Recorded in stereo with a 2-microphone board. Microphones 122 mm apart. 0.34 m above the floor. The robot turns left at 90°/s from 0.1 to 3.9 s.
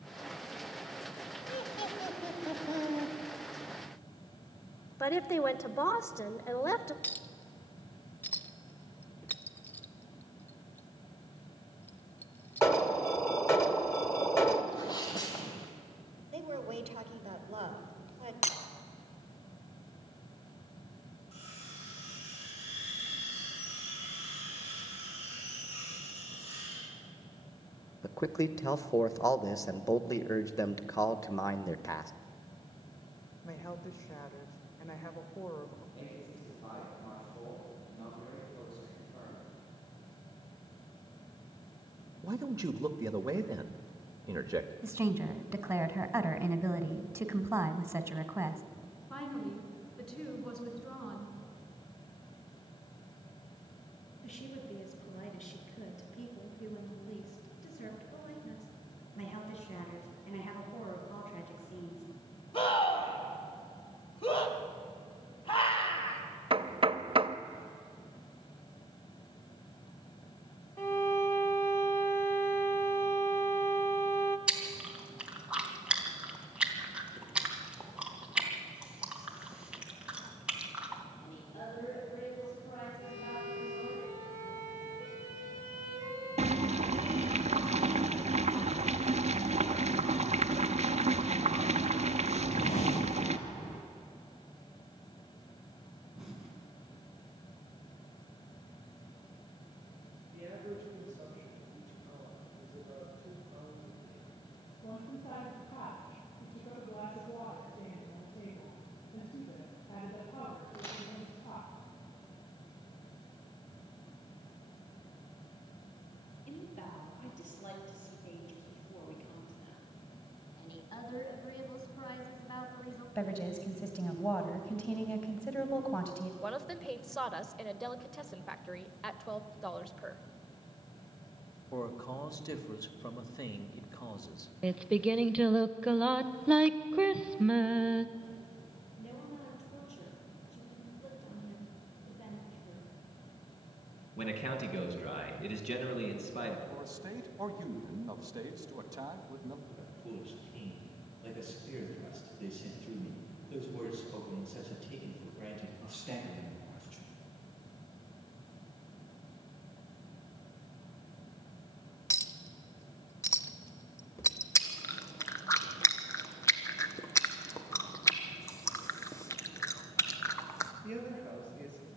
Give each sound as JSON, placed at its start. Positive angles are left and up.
{"t": 1.5, "sound": "laughter", "azimuth_deg": 85, "distance_m": 2.0}
{"t": 5.0, "sound": "a woman speaking", "side_deg": 20, "distance_m": 0.9}
{"t": 7.0, "sound": "a clink", "side_deg": 15, "distance_m": 0.7}
{"t": 12.6, "sound": "an alarm", "side_deg": 20, "distance_m": 2.0}
{"t": 14.7, "sound": "a sneeze", "side_deg": 35, "distance_m": 1.6}
{"t": 16.3, "sound": "a woman speaking", "side_deg": -55, "distance_m": 1.9}
{"t": 18.4, "sound": "breaking glass", "side_deg": 70, "distance_m": 1.2}
{"t": 21.3, "sound": "cutlery clinking", "side_deg": 55, "distance_m": 8.5}
{"t": 28.0, "sound": "a man speaking", "side_deg": 25, "distance_m": 0.9}
{"t": 33.4, "sound": "a woman speaking", "side_deg": 25, "distance_m": 1.1}
{"t": 36.0, "sound": "a man speaking", "side_deg": 45, "distance_m": 8.0}
{"t": 42.2, "sound": "a man speaking", "side_deg": -25, "distance_m": 1.0}
{"t": 44.8, "sound": "a woman speaking", "side_deg": -15, "distance_m": 1.3}
{"t": 49.1, "sound": "a woman speaking", "side_deg": 5, "distance_m": 4.5}
{"t": 54.2, "sound": "a woman speaking", "side_deg": 75, "distance_m": 5.0}
{"t": 59.1, "sound": "a woman speaking", "side_deg": 65, "distance_m": 5.5}
{"t": 62.5, "sound": "a scream", "side_deg": 45, "distance_m": 3.0}
{"t": 66.5, "sound": "knocking", "side_deg": -45, "distance_m": 0.8}
{"t": 70.8, "sound": "a violin", "side_deg": 20, "distance_m": 1.2}
{"t": 74.5, "sound": "chewing", "side_deg": -10, "distance_m": 2.5}
{"t": 81.2, "sound": "a woman speaking", "side_deg": 75, "distance_m": 9.5}
{"t": 83.0, "sound": "a violin", "side_deg": 45, "distance_m": 9.0}
{"t": 86.4, "sound": "boiling", "side_deg": -65, "distance_m": 1.1}
{"t": 92.4, "sound": "a whoosh", "side_deg": 65, "distance_m": 0.7}
{"t": 96.2, "sound": "an explosion", "side_deg": -5, "distance_m": 4.0}
{"t": 100.3, "sound": "a man speaking", "side_deg": -10, "distance_m": 7.0}
{"t": 104.8, "sound": "a woman speaking", "side_deg": 50, "distance_m": 8.5}
{"t": 110.7, "sound": "a crack", "side_deg": 20, "distance_m": 5.5}
{"t": 116.5, "sound": "a woman speaking", "side_deg": 80, "distance_m": 7.0}
{"t": 120.6, "sound": "a woman speaking", "side_deg": 45, "distance_m": 3.5}
{"t": 123.2, "sound": "a woman speaking", "side_deg": 25, "distance_m": 2.0}
{"t": 126.4, "sound": "a woman speaking", "side_deg": 5, "distance_m": 1.1}
{"t": 131.7, "sound": "a man speaking", "side_deg": 30, "distance_m": 1.5}
{"t": 134.6, "sound": "singing", "side_deg": -10, "distance_m": 0.7}
{"t": 139.0, "sound": "a woman speaking", "side_deg": 65, "distance_m": 8.0}
{"t": 144.2, "sound": "a man speaking", "side_deg": 65, "distance_m": 4.0}
{"t": 146.7, "sound": "a man speaking", "side_deg": -30, "distance_m": 1.9}
{"t": 149.7, "sound": "a man speaking", "side_deg": 5, "distance_m": 9.0}
{"t": 155.8, "sound": "a man speaking", "side_deg": 5, "distance_m": 6.5}
{"t": 162.1, "sound": "a clink", "side_deg": 25, "distance_m": 0.9}
{"t": 164.6, "sound": "chewing", "side_deg": 25, "distance_m": 1.2}
{"t": 170.8, "sound": "a woman speaking", "side_deg": -15, "distance_m": 7.0}